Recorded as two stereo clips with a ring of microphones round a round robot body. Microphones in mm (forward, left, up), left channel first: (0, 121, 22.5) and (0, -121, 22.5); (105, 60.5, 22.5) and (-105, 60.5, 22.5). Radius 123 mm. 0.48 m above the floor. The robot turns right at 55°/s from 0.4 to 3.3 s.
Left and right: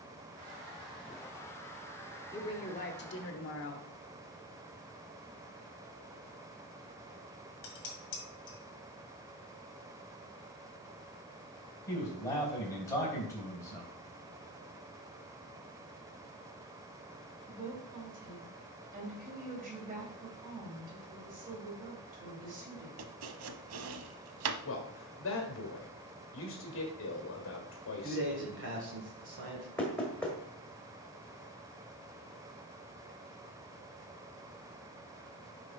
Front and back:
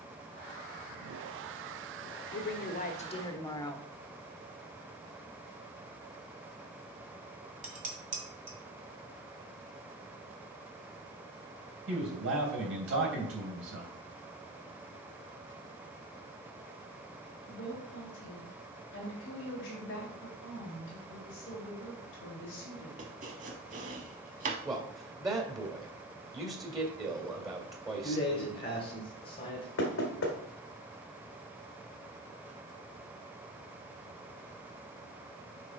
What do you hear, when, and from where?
2.3 s a woman speaking: 15° left, 1.1 m; by 3.8 s 70° left, 1.1 m
7.6 s dishes clattering: 130° left, 2 m
11.9 s a man speaking: 165° left, 3.5 m
17.5 s a woman speaking: 35° right, 3 m
23.0 s chopping: 120° right, 0.6 m
24.6 s a man speaking: 110° left, 1.9 m
28.0 s a man speaking: 65° right, 2 m
29.8 s knocking: 5° left, 1.7 m